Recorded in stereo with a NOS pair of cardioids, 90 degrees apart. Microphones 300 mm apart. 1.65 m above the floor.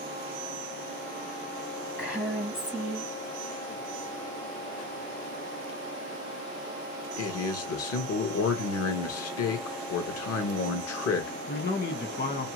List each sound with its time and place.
2.0 s a woman speaking: 10° left, 0.7 m
7.2 s a man speaking: 60° left, 1.0 m
11.5 s a man speaking: 35° left, 1.1 m